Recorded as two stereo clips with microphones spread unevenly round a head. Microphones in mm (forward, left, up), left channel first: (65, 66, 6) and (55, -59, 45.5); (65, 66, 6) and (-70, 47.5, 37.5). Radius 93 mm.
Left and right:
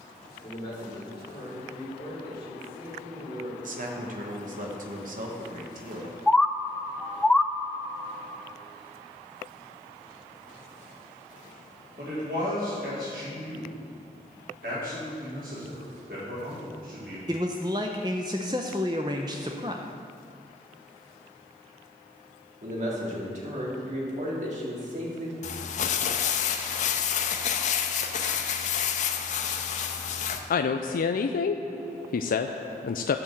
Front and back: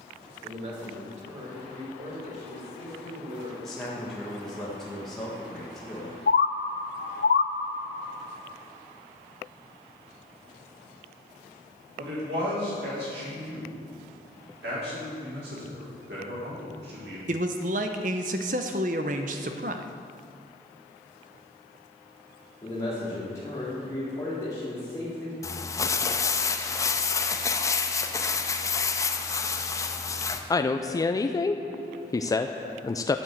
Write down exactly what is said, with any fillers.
Snapping turtle is left to himself a great deal. But it was as she knew, absolutely necessary that her uncle should be. It was like a successfully arranged surprise. When the messenger returned, he reported that she was safely. I don't see anything, he said, and stepped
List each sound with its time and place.
0.4 s a man speaking: 160° left, 3.5 m; by 3.5 s 150° left, 6.5 m
3.6 s a man speaking: 80° right, 1.7 m
6.3 s a bird: 15° right, 0.6 m
12.0 s a man speaking: 140° right, 4 m
17.3 s a man speaking: 150° right, 0.6 m
22.6 s a man speaking: 70° right, 3.5 m
25.4 s crumpling: 80° left, 0.8 m
30.5 s a woman speaking: 75° left, 0.5 m